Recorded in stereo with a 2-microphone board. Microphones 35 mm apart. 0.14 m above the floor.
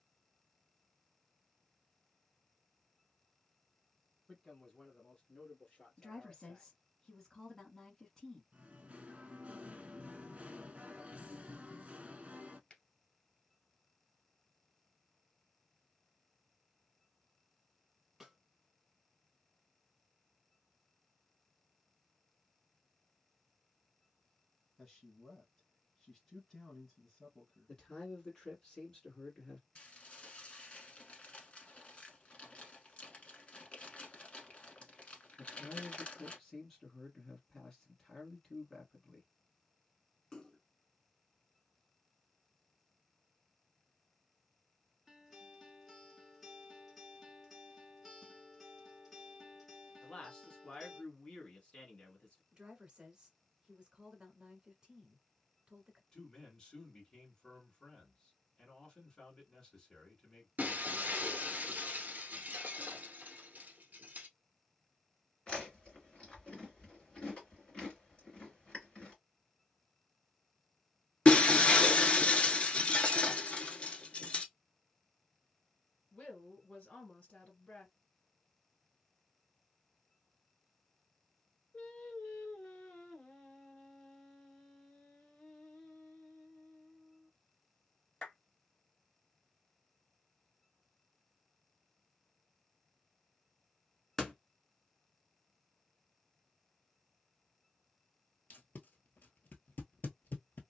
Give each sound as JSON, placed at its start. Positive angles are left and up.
{"t": 4.3, "sound": "a man speaking", "side_deg": 0, "distance_m": 1.3}
{"t": 6.0, "sound": "a woman speaking", "side_deg": 15, "distance_m": 1.0}
{"t": 8.5, "sound": "singing", "side_deg": -40, "distance_m": 0.5}
{"t": 12.7, "sound": "a finger snap", "side_deg": 35, "distance_m": 1.6}
{"t": 18.2, "sound": "a snare drum", "side_deg": -5, "distance_m": 1.1}
{"t": 24.8, "sound": "a man speaking", "side_deg": 10, "distance_m": 1.4}
{"t": 27.7, "sound": "a man speaking", "side_deg": 25, "distance_m": 1.8}
{"t": 29.8, "sound": "dishes clattering", "side_deg": 35, "distance_m": 0.9}
{"t": 35.4, "sound": "a man speaking", "side_deg": 20, "distance_m": 1.3}
{"t": 40.3, "sound": "a splash", "side_deg": 25, "distance_m": 0.7}
{"t": 45.1, "sound": "a guitar", "side_deg": -5, "distance_m": 1.0}
{"t": 50.0, "sound": "a man speaking", "side_deg": 30, "distance_m": 1.5}
{"t": 52.5, "sound": "a woman speaking", "side_deg": -25, "distance_m": 1.4}
{"t": 56.1, "sound": "a man speaking", "side_deg": 20, "distance_m": 1.8}
{"t": 60.6, "sound": "breaking glass", "side_deg": -60, "distance_m": 0.8}
{"t": 65.5, "sound": "chewing", "side_deg": 30, "distance_m": 1.9}
{"t": 71.2, "sound": "breaking glass", "side_deg": 40, "distance_m": 0.6}
{"t": 76.1, "sound": "a woman speaking", "side_deg": 50, "distance_m": 1.8}
{"t": 81.7, "sound": "singing", "side_deg": 40, "distance_m": 1.5}
{"t": 88.2, "sound": "a clap", "side_deg": 30, "distance_m": 1.7}
{"t": 94.2, "sound": "a door slam", "side_deg": 10, "distance_m": 0.9}
{"t": 98.5, "sound": "tape being pulled", "side_deg": 65, "distance_m": 0.8}